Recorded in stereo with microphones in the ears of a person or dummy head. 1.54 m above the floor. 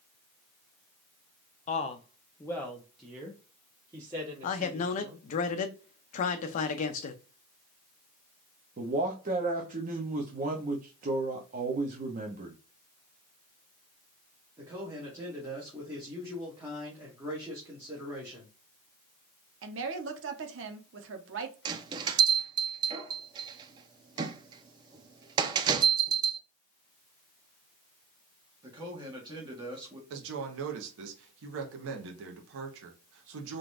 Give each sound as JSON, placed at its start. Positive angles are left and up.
{"t": 1.7, "sound": "a woman speaking", "side_deg": 45, "distance_m": 0.6}
{"t": 4.4, "sound": "a man speaking", "side_deg": 40, "distance_m": 0.6}
{"t": 8.8, "sound": "a man speaking", "side_deg": -40, "distance_m": 0.8}
{"t": 14.6, "sound": "a man speaking", "side_deg": -15, "distance_m": 1.3}
{"t": 19.6, "sound": "a woman speaking", "side_deg": -70, "distance_m": 0.9}
{"t": 21.6, "sound": "a bell", "side_deg": -25, "distance_m": 0.6}
{"t": 28.6, "sound": "a man speaking", "side_deg": -25, "distance_m": 1.5}
{"t": 30.1, "sound": "a woman speaking", "side_deg": -65, "distance_m": 1.0}